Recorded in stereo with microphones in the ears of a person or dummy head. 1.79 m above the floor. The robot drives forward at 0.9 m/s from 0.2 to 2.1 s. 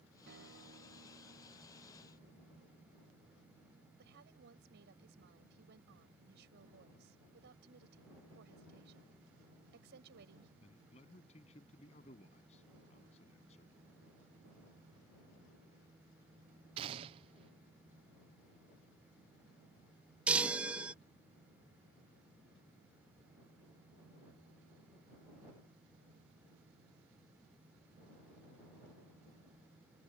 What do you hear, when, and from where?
0.3 s a guitar: 60° right (ahead or behind); by 3.9 s 45° right (ahead or behind)
4.0 s a woman speaking: 55° right (ahead or behind)
10.6 s a man speaking: 40° left (ahead or behind)
16.8 s a gunshot: 25° right (ahead or behind)
20.3 s a chime: centre (ahead or behind)